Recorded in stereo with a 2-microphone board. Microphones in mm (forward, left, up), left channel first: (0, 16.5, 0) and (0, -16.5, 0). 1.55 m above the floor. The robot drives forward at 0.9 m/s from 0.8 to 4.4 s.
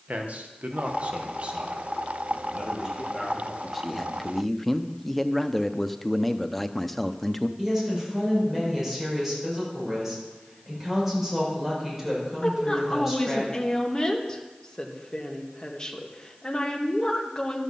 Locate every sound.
0.1 s a man speaking: 50° right (ahead or behind), 1.4 m; by 3.5 s 20° right (ahead or behind), 3.5 m
3.6 s a man speaking: 5° left (ahead or behind), 1.3 m
7.6 s a woman speaking: 10° right (ahead or behind), 5 m
12.4 s a woman speaking: 20° left (ahead or behind), 1.6 m